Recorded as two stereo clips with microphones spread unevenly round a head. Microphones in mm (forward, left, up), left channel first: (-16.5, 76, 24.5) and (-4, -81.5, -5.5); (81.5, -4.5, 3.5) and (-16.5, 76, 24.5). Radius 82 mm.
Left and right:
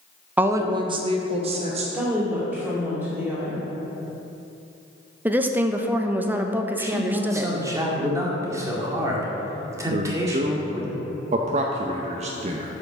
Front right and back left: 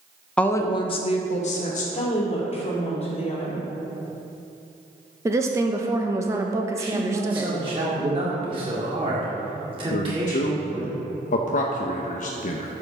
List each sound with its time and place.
0.4 s a woman speaking: 80° right, 0.8 m; by 1.8 s 40° right, 2 m
1.9 s a woman speaking: 10° left, 2.5 m
5.2 s a woman speaking: 150° right, 0.7 m
6.8 s a man speaking: 155° right, 2 m
9.9 s a man speaking: 40° right, 0.7 m